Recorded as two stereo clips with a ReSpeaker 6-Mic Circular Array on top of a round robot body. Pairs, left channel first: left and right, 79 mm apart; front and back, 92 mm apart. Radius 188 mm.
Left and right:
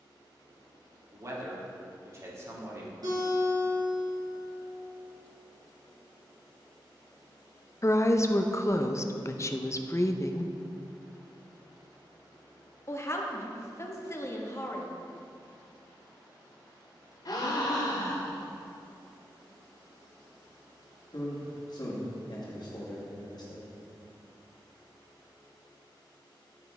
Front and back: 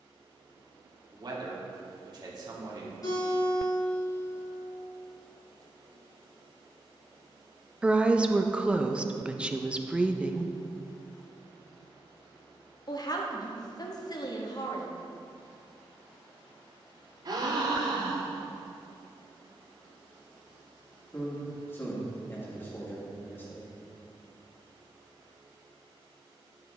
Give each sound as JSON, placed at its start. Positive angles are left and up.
{"t": 1.1, "sound": "a man speaking", "azimuth_deg": -140, "distance_m": 2.5}
{"t": 3.0, "sound": "a guitar", "azimuth_deg": -50, "distance_m": 3.5}
{"t": 7.8, "sound": "a woman speaking", "azimuth_deg": 110, "distance_m": 0.9}
{"t": 12.9, "sound": "a woman speaking", "azimuth_deg": 40, "distance_m": 1.6}
{"t": 17.2, "sound": "a gasp", "azimuth_deg": 135, "distance_m": 1.1}
{"t": 21.1, "sound": "a man speaking", "azimuth_deg": 65, "distance_m": 2.0}